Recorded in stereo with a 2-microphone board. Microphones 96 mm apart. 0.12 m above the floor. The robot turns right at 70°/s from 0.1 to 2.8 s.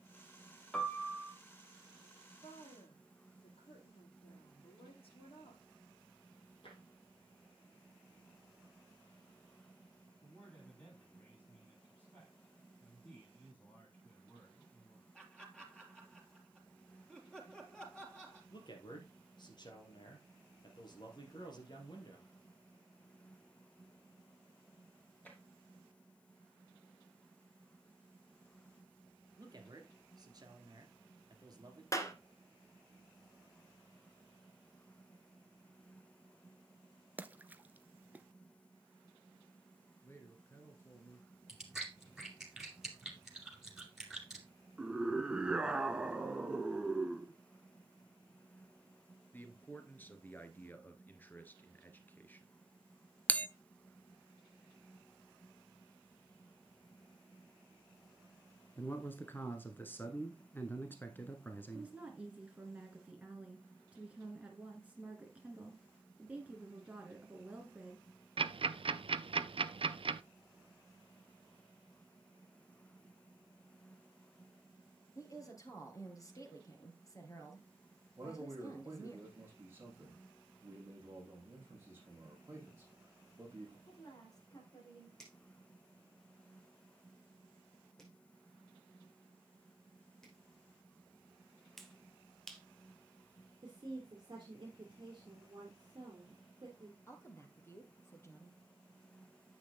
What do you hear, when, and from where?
0.7 s a piano: 5° left, 2.5 m; by 1.3 s 45° left, 2.5 m
2.4 s a woman speaking: 55° left (ahead or behind), 5 m; by 5.6 s 75° left (ahead or behind), 5 m
6.6 s tapping: 70° left (ahead or behind), 3.5 m
10.2 s a man speaking: 15° left (ahead or behind), 8.5 m
15.2 s laughter: 10° left (ahead or behind), 3 m
18.5 s a man speaking: 50° left (ahead or behind), 3.5 m
25.2 s tapping: 15° left (ahead or behind), 2.5 m
29.4 s a man speaking: 45° right (ahead or behind), 2.5 m
31.9 s a clap: 35° left (ahead or behind), 1.5 m
37.2 s a splash: 20° right (ahead or behind), 0.6 m
40.0 s a man speaking: 25° left (ahead or behind), 2 m
41.5 s chewing: 5° right (ahead or behind), 2.5 m
44.8 s a scream: 10° right (ahead or behind), 1.2 m
49.3 s a man speaking: 20° left (ahead or behind), 1.6 m
53.3 s a bell: 15° left (ahead or behind), 0.7 m
58.8 s a man speaking: 20° left (ahead or behind), 1.2 m
61.7 s a woman speaking: 15° right (ahead or behind), 1.7 m
68.4 s ticking: 70° right (ahead or behind), 0.5 m
75.2 s a woman speaking: 35° left (ahead or behind), 3 m
78.2 s a man speaking: 25° right (ahead or behind), 5.5 m
83.9 s a woman speaking: 40° left (ahead or behind), 5.5 m
85.2 s a finger snap: 5° left (ahead or behind), 6 m
91.8 s a finger snap: centre (ahead or behind), 1.9 m
93.6 s a woman speaking: 45° right (ahead or behind), 3 m
97.1 s a woman speaking: 30° left (ahead or behind), 2.5 m